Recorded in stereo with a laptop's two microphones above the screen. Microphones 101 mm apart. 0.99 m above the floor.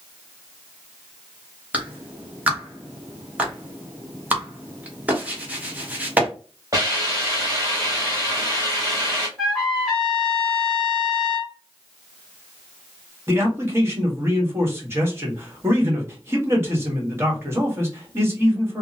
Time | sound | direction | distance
1.7 | a clap | 15° right (ahead or behind) | 1.1 m
6.7 | a hiss | 35° right (ahead or behind) | 2 m
9.4 | a trumpet | centre (ahead or behind) | 1.6 m
13.3 | a man speaking | 25° right (ahead or behind) | 1.6 m